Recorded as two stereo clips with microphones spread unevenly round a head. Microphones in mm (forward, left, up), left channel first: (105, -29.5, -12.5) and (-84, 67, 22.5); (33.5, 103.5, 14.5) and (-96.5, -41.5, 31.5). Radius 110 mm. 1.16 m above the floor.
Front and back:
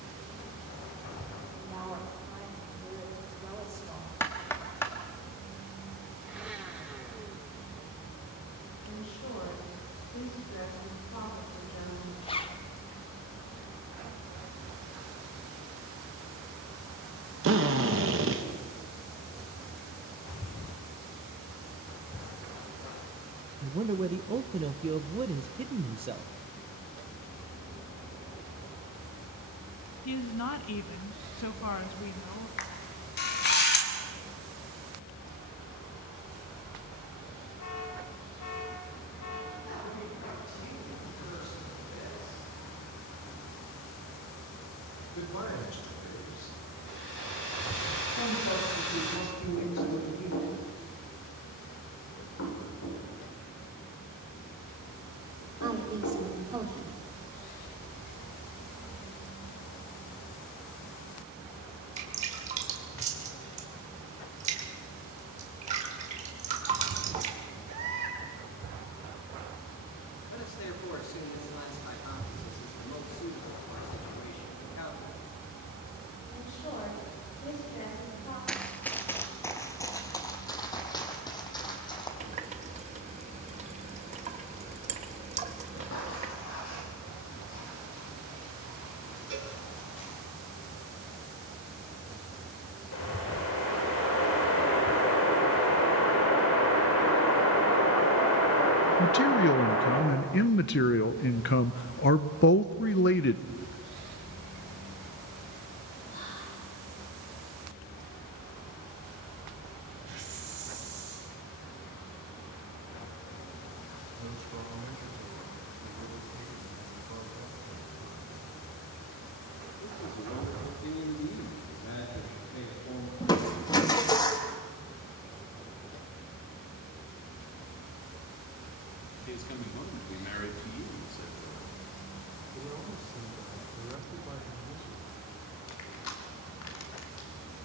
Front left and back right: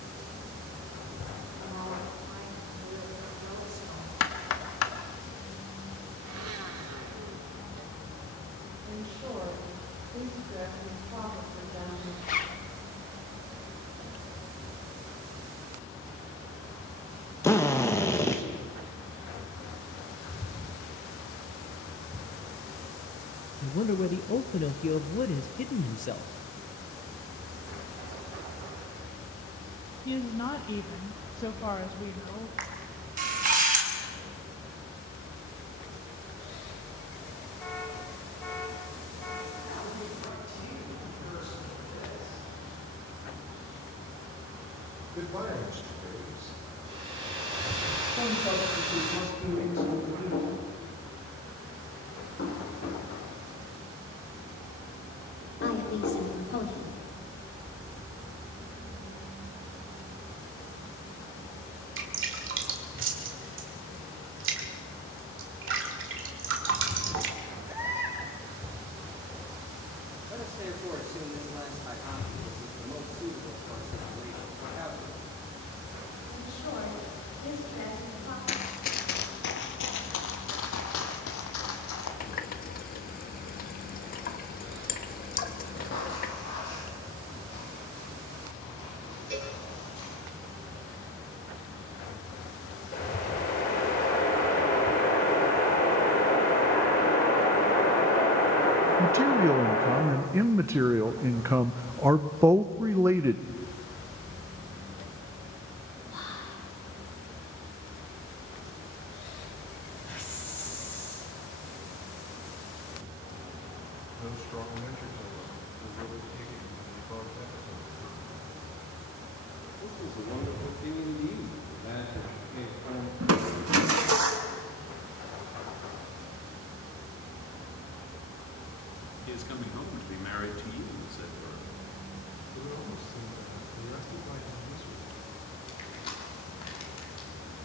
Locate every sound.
1.6 s a woman speaking: 130° right, 6 m
4.2 s knocking: 55° left, 1.6 m
6.2 s a blender: 120° right, 1.1 m
8.8 s a woman speaking: 60° right, 6.5 m
12.2 s a zipper: 20° left, 0.8 m
17.4 s a drill: 125° left, 1.7 m
23.6 s a man speaking: 85° left, 0.9 m
30.1 s a woman speaking: 25° right, 0.9 m
32.6 s a camera shutter: 75° right, 1.5 m
37.6 s an alarm: 35° right, 5.5 m
39.5 s a woman speaking: 5° left, 10 m
45.1 s a man speaking: 55° right, 3.5 m
46.9 s a hair dryer: 70° right, 6 m
48.2 s a woman speaking: 30° right, 6.5 m
49.5 s knocking: 5° right, 4.5 m
55.6 s a woman speaking: 80° left, 3.5 m
62.0 s dripping: 150° right, 2 m
67.7 s a baby crying: 150° left, 6.5 m
70.3 s a man speaking: 55° right, 3 m
76.3 s a woman speaking: 30° left, 7.5 m
78.5 s running footsteps: 75° left, 1.2 m; by 82.1 s 45° left, 3.5 m
82.2 s a running tap: 95° left, 1.2 m
85.8 s writing: straight ahead, 6.5 m
89.3 s a cowbell: 175° right, 6.5 m
92.9 s a whoosh: 5° right, 4.5 m
99.0 s a man speaking: 55° right, 0.7 m
106.1 s whispering: 25° left, 3 m
110.0 s a hiss: 130° left, 6 m
114.2 s a man speaking: 125° left, 5 m
119.8 s a man speaking: 5° right, 2.5 m
123.2 s crushing: 100° right, 1.1 m
129.3 s a man speaking: 20° left, 2.5 m
132.5 s a man speaking: 75° left, 3.5 m
135.7 s crushing: 20° right, 2.5 m